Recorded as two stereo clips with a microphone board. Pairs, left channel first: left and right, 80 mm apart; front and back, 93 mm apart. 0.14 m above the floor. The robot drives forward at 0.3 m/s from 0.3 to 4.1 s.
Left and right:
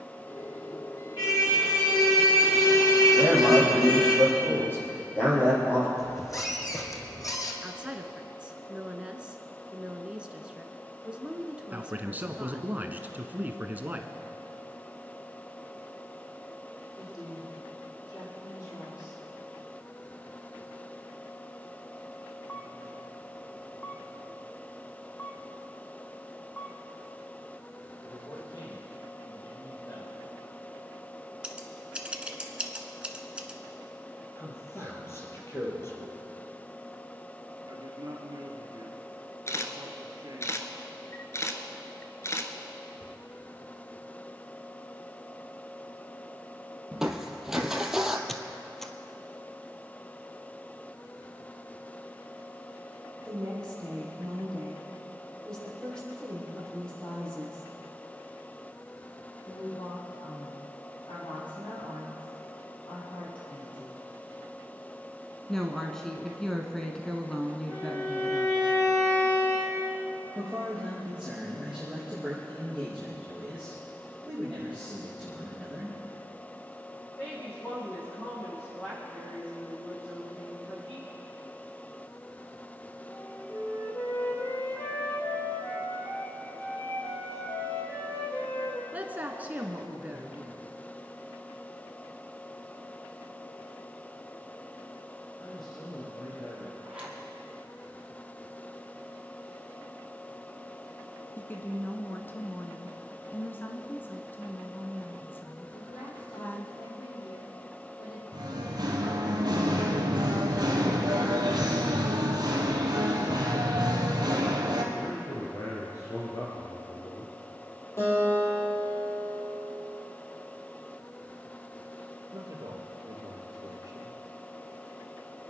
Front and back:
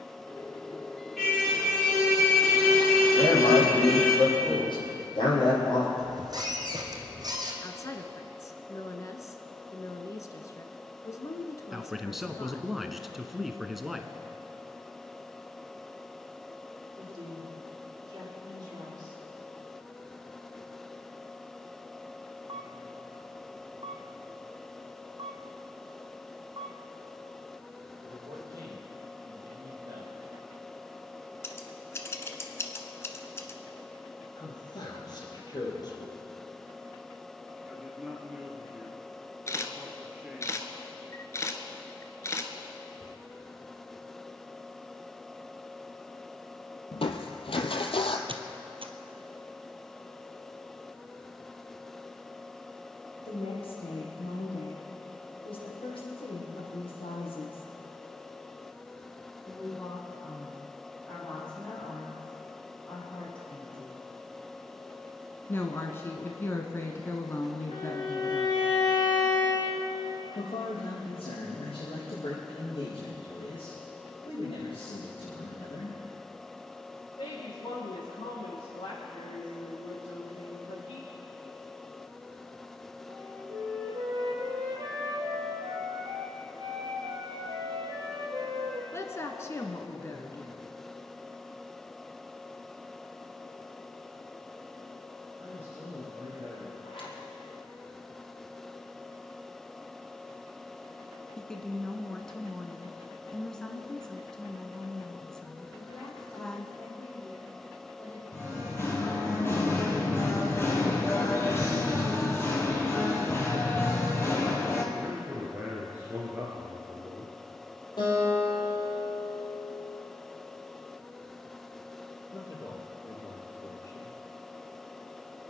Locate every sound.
1.2 s a car horn: 90° left, 8 m; by 4.2 s 95° left, 8 m
3.2 s a man speaking: 30° left, 6.5 m
6.0 s a squeak: 135° left, 2.5 m
7.6 s a woman speaking: 20° right, 1.4 m
11.7 s a man speaking: 100° right, 1.1 m
17.0 s a woman speaking: 130° left, 6 m
22.5 s a camera shutter: 160° left, 1.3 m
28.0 s a man speaking: 125° left, 5.5 m
31.4 s scissors: 25° right, 1.3 m
34.4 s a man speaking: 35° left, 4.5 m
37.7 s a man speaking: 100° right, 2.5 m
39.5 s a camera shutter: 50° left, 1.3 m
43.0 s whispering: 20° right, 3 m
46.9 s crushing: 5° right, 1.3 m
48.3 s a squeak: 175° left, 1.1 m
53.2 s a woman speaking: 10° left, 6 m
59.5 s a woman speaking: 75° left, 7 m
65.5 s a woman speaking: 15° left, 1.2 m
67.7 s a violin: 40° left, 5 m
70.3 s a man speaking: straight ahead, 5 m
77.2 s a woman speaking: 30° left, 6.5 m
83.1 s a flute: 140° left, 3.5 m
88.9 s a woman speaking: 35° right, 1.6 m
95.4 s a man speaking: 110° left, 5.5 m
96.8 s a zipper: 10° right, 4 m
101.4 s a woman speaking: 75° left, 1.3 m
105.7 s a woman speaking: 70° left, 5.5 m
108.3 s singing: 60° right, 2.5 m
114.9 s a man speaking: 115° left, 2.5 m
118.0 s a guitar: 35° left, 5 m
122.3 s a man speaking: 50° right, 3.5 m